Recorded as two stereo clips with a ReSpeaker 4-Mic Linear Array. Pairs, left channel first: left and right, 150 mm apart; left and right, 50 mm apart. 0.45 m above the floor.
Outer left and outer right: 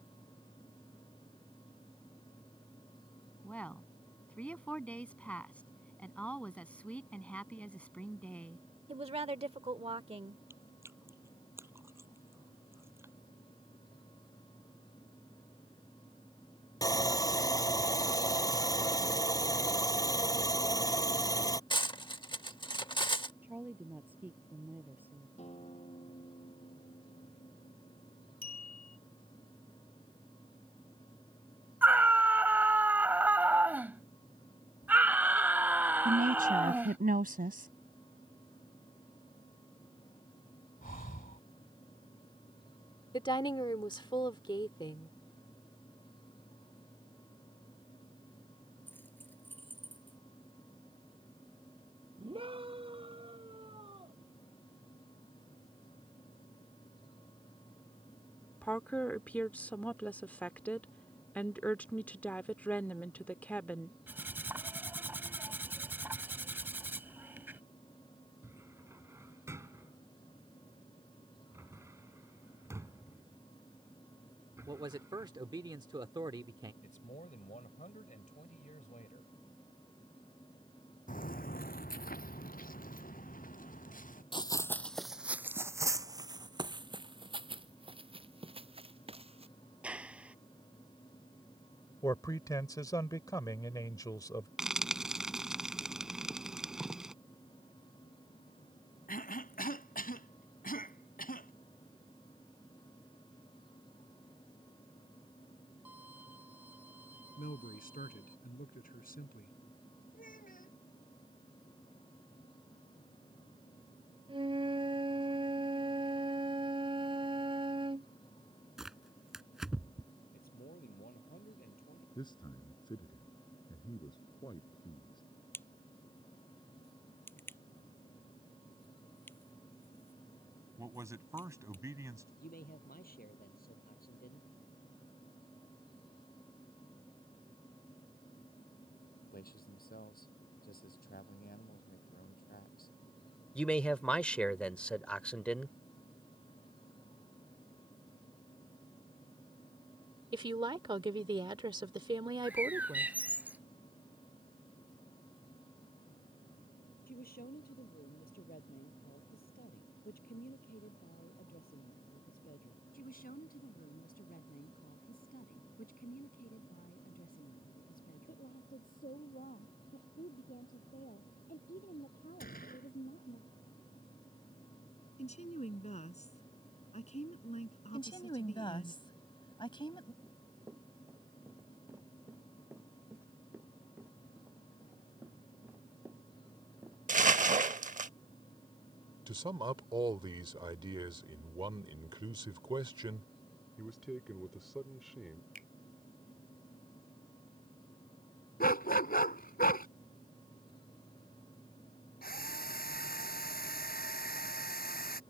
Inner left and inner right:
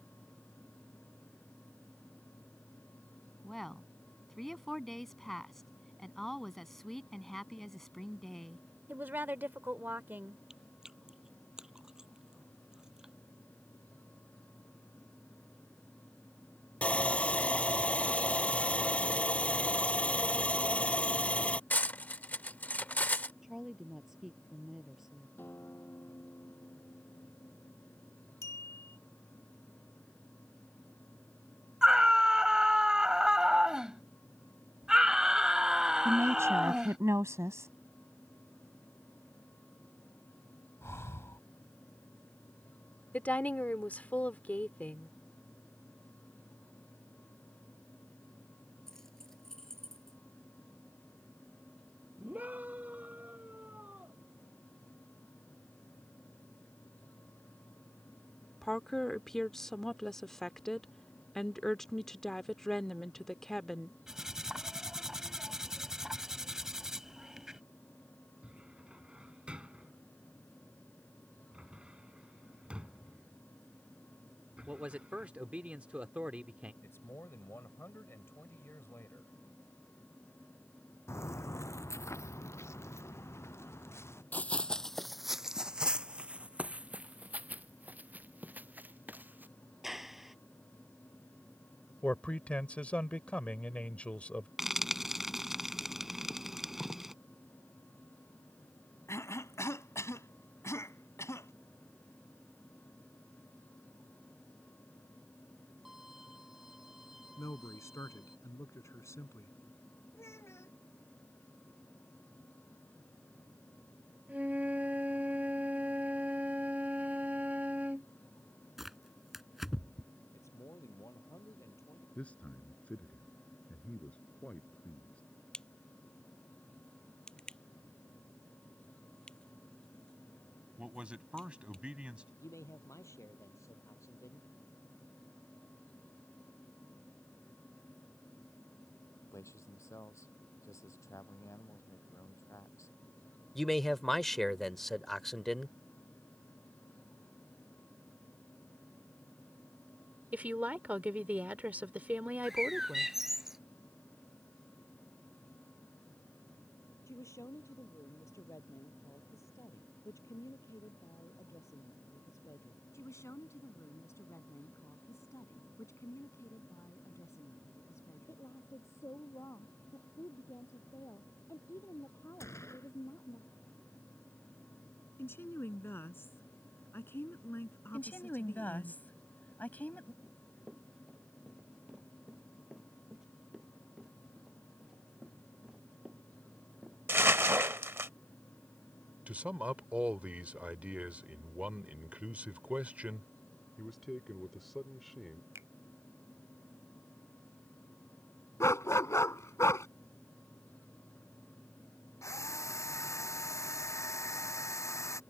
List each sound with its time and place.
3.4 s a woman speaking: 10° left (ahead or behind)
8.9 s a woman speaking: 40° right (ahead or behind)
10.5 s chewing: 15° right (ahead or behind)
16.8 s sawing: 25° left (ahead or behind)
21.7 s cutlery clinking: 35° left (ahead or behind)
23.4 s a woman speaking: 10° right (ahead or behind)
25.4 s a guitar: 45° left (ahead or behind)
28.4 s a clink: 70° left (ahead or behind)
31.8 s a scream: 10° right (ahead or behind)
36.0 s a woman speaking: 75° right (ahead or behind)
40.8 s breathing: 70° left (ahead or behind)
43.1 s a woman speaking: 30° left (ahead or behind)
48.9 s keys jangling: 10° left (ahead or behind)
52.2 s a scream: 35° right (ahead or behind)
58.6 s a woman speaking: 10° left (ahead or behind)
64.1 s cutlery clinking: 15° right (ahead or behind)
68.4 s a cupboard door: 20° right (ahead or behind)
74.7 s a man speaking: 30° right (ahead or behind)
76.8 s a man speaking: 60° left (ahead or behind)
81.1 s footsteps: 60° left (ahead or behind)
84.3 s running footsteps: 35° left (ahead or behind); by 89.5 s 40° right (ahead or behind)
89.8 s a clap: 5° right (ahead or behind)
92.0 s a man speaking: 25° left (ahead or behind)
94.6 s frying: 5° right (ahead or behind)
99.1 s a cough: 70° left (ahead or behind)
105.8 s a violin: 10° right (ahead or behind)
107.4 s a man speaking: 80° left
110.1 s a child speaking: 65° left (ahead or behind)
114.3 s a flute: 35° right (ahead or behind)
118.8 s tearing paper: 5° right (ahead or behind)
120.3 s a man speaking: 80° left
122.2 s a man speaking: 30° left (ahead or behind)
125.5 s a crack: 15° left (ahead or behind)
130.8 s a man speaking: 20° right (ahead or behind)
132.4 s a man speaking: 80° left
139.3 s a man speaking: 85° left
143.6 s a man speaking: 5° left (ahead or behind)
150.3 s a woman speaking: 30° right (ahead or behind)
152.4 s a bird: 10° right (ahead or behind)
157.1 s a woman speaking: 85° left
162.9 s a woman speaking: 75° left (ahead or behind)
168.3 s a woman speaking: 65° left (ahead or behind)
172.4 s a gunshot: 75° left (ahead or behind)
175.2 s a woman speaking: 50° left (ahead or behind)
177.9 s a woman speaking: 35° left (ahead or behind)
180.2 s running footsteps: 15° right (ahead or behind)
187.1 s crumpling: 60° right (ahead or behind)
189.3 s a man speaking: 30° right (ahead or behind)
193.8 s a man speaking: centre (ahead or behind)
195.6 s a finger snap: 70° right (ahead or behind)
198.6 s a dog barking: 85° left
202.2 s a drill: 85° left